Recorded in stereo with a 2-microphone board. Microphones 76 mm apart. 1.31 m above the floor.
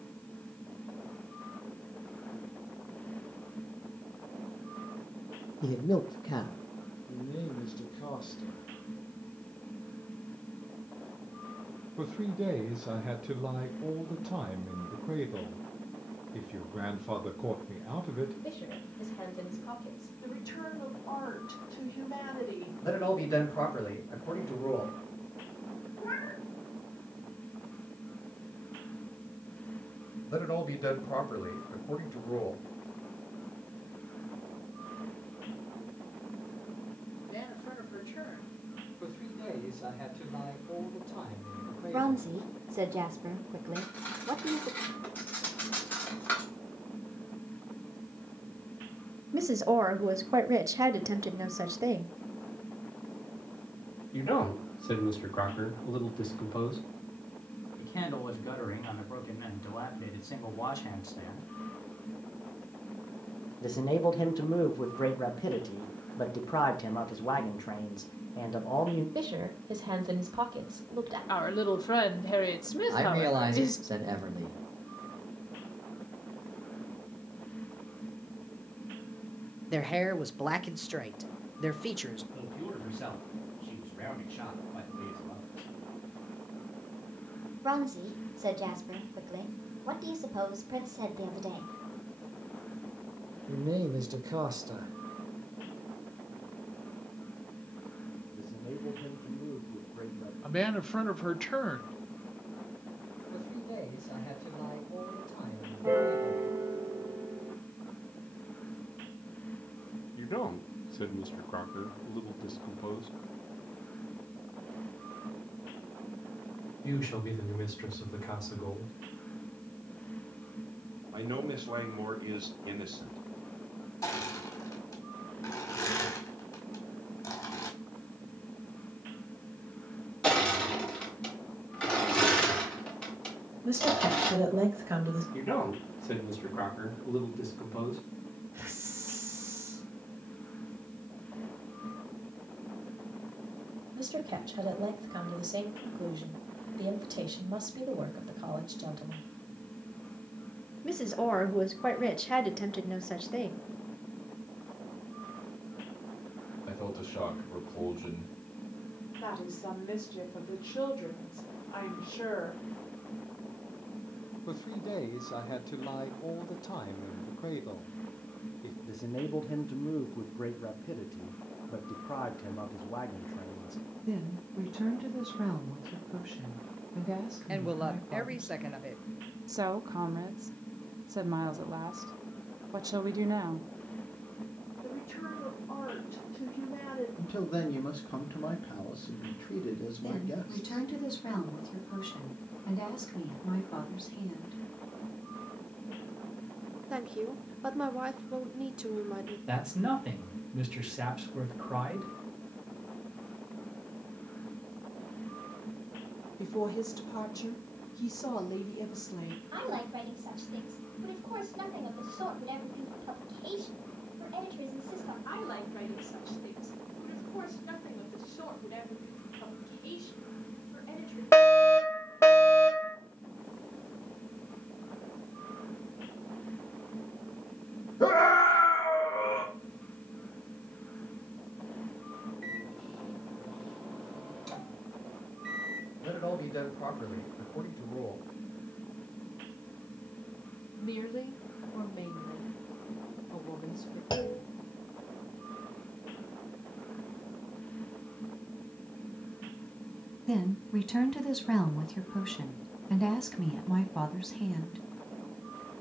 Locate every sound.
5.6 s a man speaking: 65° left (ahead or behind), 0.7 m
7.1 s a man speaking: 85° left, 1.1 m
12.0 s a man speaking: 10° right (ahead or behind), 0.9 m
18.4 s a woman speaking: 45° left (ahead or behind), 3 m
20.2 s a woman speaking: 70° left (ahead or behind), 4.5 m
22.8 s a man speaking: 50° left (ahead or behind), 3 m
26.0 s a cat meowing: 50° left (ahead or behind), 1.7 m
30.3 s a man speaking: 55° left (ahead or behind), 1.6 m
37.2 s a woman speaking: 80° left, 3.5 m
39.0 s a man speaking: 20° left (ahead or behind), 3 m
41.9 s a woman speaking: 55° right (ahead or behind), 0.7 m
43.8 s cutlery clinking: 25° left (ahead or behind), 1.9 m
49.3 s a woman speaking: 45° right (ahead or behind), 0.6 m
54.1 s a man speaking: 85° left, 2 m
57.8 s a man speaking: 55° left (ahead or behind), 1.8 m
63.6 s a man speaking: 60° left (ahead or behind), 1.3 m
69.2 s a woman speaking: 70° right (ahead or behind), 1.5 m
71.3 s a woman speaking: 55° left (ahead or behind), 0.8 m
72.9 s a man speaking: 60° right (ahead or behind), 1.0 m
79.7 s a man speaking: centre (ahead or behind), 0.5 m
82.3 s a man speaking: 25° left (ahead or behind), 3 m
87.6 s a woman speaking: 55° right (ahead or behind), 1.5 m
93.5 s a man speaking: 60° right (ahead or behind), 1.0 m
98.3 s a man speaking: 65° left (ahead or behind), 3 m
100.4 s a woman speaking: 10° left (ahead or behind), 0.7 m
103.3 s a man speaking: 70° left (ahead or behind), 4.5 m
105.8 s a piano: 30° right (ahead or behind), 1.3 m
110.2 s a man speaking: 85° left, 0.8 m
116.8 s a man speaking: 65° left (ahead or behind), 4 m
121.1 s a man speaking: 80° right, 1.2 m
124.0 s crushing: 50° left (ahead or behind), 1.7 m
130.2 s crushing: 15° left (ahead or behind), 2.5 m
133.7 s a woman speaking: 30° right (ahead or behind), 2 m
135.3 s a man speaking: 40° left (ahead or behind), 2.5 m
138.5 s a hiss: 30° right (ahead or behind), 1.4 m
143.9 s a woman speaking: 70° right (ahead or behind), 1.6 m
150.8 s a woman speaking: 10° left (ahead or behind), 1.0 m
156.7 s a man speaking: 75° left (ahead or behind), 4 m
159.2 s a woman speaking: 75° left (ahead or behind), 4 m
164.5 s a man speaking: 60° left (ahead or behind), 0.8 m
168.8 s a man speaking: 50° left (ahead or behind), 0.7 m
174.1 s a woman speaking: 5° right (ahead or behind), 1.0 m
177.5 s a woman speaking: 10° right (ahead or behind), 0.6 m
179.5 s a woman speaking: 55° right (ahead or behind), 0.5 m
184.8 s a woman speaking: 35° left (ahead or behind), 1.5 m
187.2 s a man speaking: 70° left (ahead or behind), 1.2 m
190.0 s a woman speaking: 75° left (ahead or behind), 2.5 m
196.9 s a woman speaking: 15° right (ahead or behind), 0.5 m
199.5 s a man speaking: 10° right (ahead or behind), 2 m
206.4 s a woman speaking: 55° left (ahead or behind), 1.5 m
209.5 s a woman speaking: 75° right (ahead or behind), 1.7 m
215.2 s a woman speaking: 55° left (ahead or behind), 3 m
221.3 s a fire alarm: 40° left (ahead or behind), 1.5 m
228.0 s a scream: 65° left (ahead or behind), 4 m
232.4 s a microwave: 5° left (ahead or behind), 2.5 m
236.0 s a man speaking: 70° left (ahead or behind), 2.5 m
240.8 s a woman speaking: 65° left (ahead or behind), 1.1 m
244.1 s a clunk: 70° left (ahead or behind), 0.5 m
250.3 s a woman speaking: 10° left (ahead or behind), 0.9 m